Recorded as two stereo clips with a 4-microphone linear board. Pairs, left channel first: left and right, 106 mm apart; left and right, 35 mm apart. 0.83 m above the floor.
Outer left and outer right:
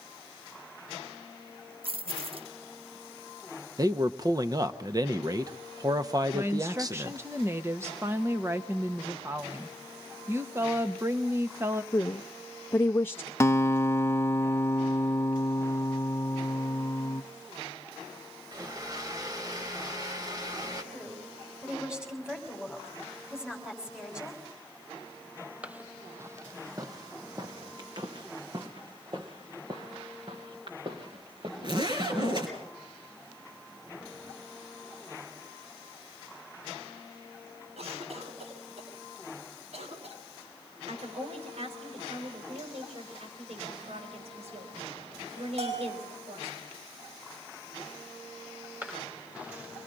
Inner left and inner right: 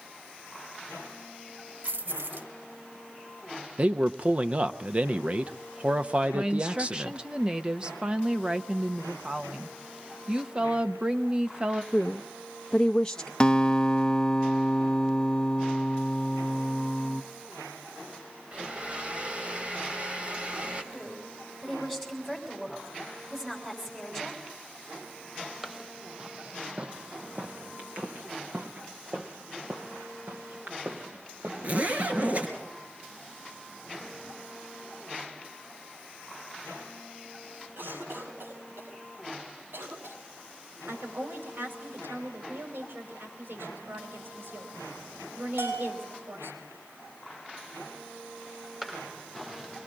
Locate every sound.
1.8 s keys jangling: 60° right (ahead or behind), 0.7 m
3.8 s a man speaking: 35° right (ahead or behind), 0.8 m
6.3 s a woman speaking: 25° right (ahead or behind), 0.9 m
11.9 s a woman speaking: 20° left (ahead or behind), 0.5 m
13.4 s a guitar: 25° left (ahead or behind), 0.6 m
18.5 s a blender: 35° right (ahead or behind), 3 m
20.9 s a woman speaking: 5° right (ahead or behind), 6.5 m
25.6 s footsteps: 10° right (ahead or behind), 1.2 m; by 32.1 s 55° right (ahead or behind), 5 m
31.6 s a zipper: 45° right (ahead or behind), 3.5 m
37.8 s a cough: 80° right, 7.5 m
40.9 s a woman speaking: 80° right, 5 m
45.6 s a bell: 85° right, 8 m
48.8 s footsteps: 10° right (ahead or behind), 9 m; by 49.9 s 15° right (ahead or behind), 8.5 m